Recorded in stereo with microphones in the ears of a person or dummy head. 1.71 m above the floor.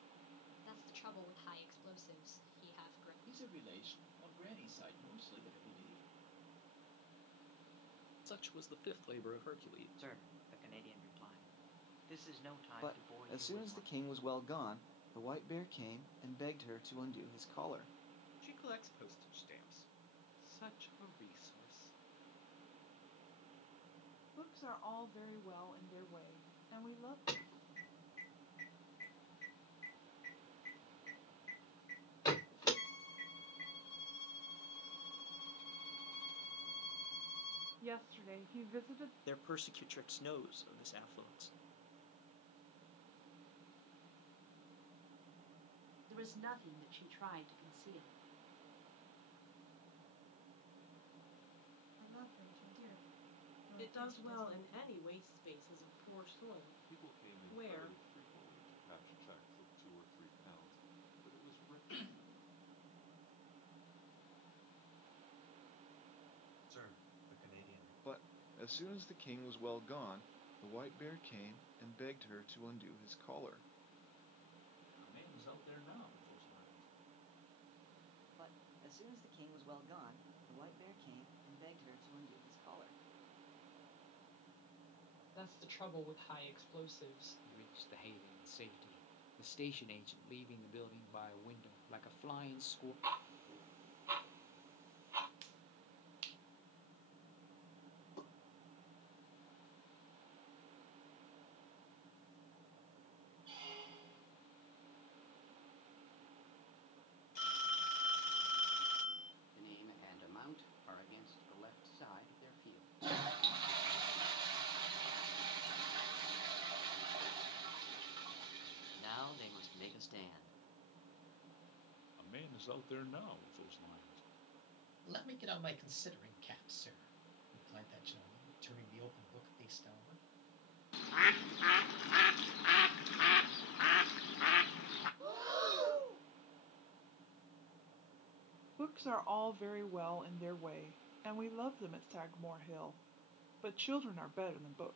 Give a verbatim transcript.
That's the trouble with high explosives, he half grinned. He's a relation, on Granny's side mostly, I believe. Such was the fifth labor of Hercules. Sir, the Canadian replied, this is no time but to bore you as soon as the king was well gone, the white bear came and begged her to undo his collar. She collects postage stamps. Such a resource. Books are all very well in their way, and we love them. Yesterday, he visited... Their persecutrix knows of this affluence. There was nothing that she tried to conceal. I love them too dearly. It does well in any waste spaces of poor soil. People came in where fairly frequently to cash checks of two or three pounds, but it was written. Sir, the Canadian. But as soon as the king was well gone, the white bear came and begged her to undo his collar. Our man is out there now, Joe's mind. But as soon as the king was well gone, the white bear came and begged her to undo his collar. That's the trouble with high explosives. He reached the haven in safety, the station agent leaving the building by a window like a flying squirrel. The name and amount are against the left side of their field. Now they must make a stand. A man is out there now with those lines. Let me get out my considering cap, sir, replied that gentleman, turning the open book face downward. Books are all very well in their way, and we love them at Sagamore Hill. But children are better than books.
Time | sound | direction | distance
0.7 | a woman speaking | 70° left (ahead or behind) | 1.1 m
3.3 | a man speaking | 20° right (ahead or behind) | 1.6 m
8.3 | a man speaking | 50° left (ahead or behind) | 0.5 m
10.0 | a man speaking | centre (ahead or behind) | 0.8 m
12.8 | a man speaking | 20° left (ahead or behind) | 0.7 m
18.4 | a man speaking | 50° left (ahead or behind) | 0.6 m
24.4 | a woman speaking | 20° left (ahead or behind) | 0.7 m
27.3 | an alarm | 20° left (ahead or behind) | 2 m
32.7 | a violin | 85° left | 1.9 m
37.8 | a woman speaking | 15° right (ahead or behind) | 0.5 m
39.3 | a man speaking | 65° left (ahead or behind) | 0.5 m
46.1 | a woman speaking | 65° right (ahead or behind) | 1.0 m
52.0 | a woman speaking | 75° right (ahead or behind) | 2.5 m
53.8 | a woman speaking | 80° left | 1.5 m
56.9 | a man speaking | 15° left (ahead or behind) | 1.0 m
61.9 | throat clearing | 60° left (ahead or behind) | 2.5 m
66.7 | a man speaking | 75° right (ahead or behind) | 2 m
68.0 | a man speaking | 10° left (ahead or behind) | 0.7 m
75.0 | a man speaking | 80° left | 2 m
78.4 | a man speaking | 20° right (ahead or behind) | 0.6 m
85.3 | a woman speaking | 20° left (ahead or behind) | 2.5 m
87.5 | a man speaking | 35° left (ahead or behind) | 0.6 m
93.0 | ticking | 15° right (ahead or behind) | 0.8 m
95.4 | a finger snap | 55° right (ahead or behind) | 0.6 m
98.2 | a pop | 40° left (ahead or behind) | 2.5 m
103.5 | a squeak | 20° right (ahead or behind) | 1.1 m
107.3 | a phone ringing | 40° left (ahead or behind) | 2 m
109.5 | a man speaking | 20° left (ahead or behind) | 1.0 m
113.0 | a toilet flushing | 20° right (ahead or behind) | 0.9 m
118.9 | a man speaking | 70° left (ahead or behind) | 0.8 m
122.2 | a man speaking | 60° left (ahead or behind) | 0.6 m
125.0 | a man speaking | 45° right (ahead or behind) | 1.7 m
130.9 | a bird | 50° left (ahead or behind) | 0.5 m
135.2 | breathing | 20° right (ahead or behind) | 0.7 m
138.8 | a woman speaking | 5° right (ahead or behind) | 0.7 m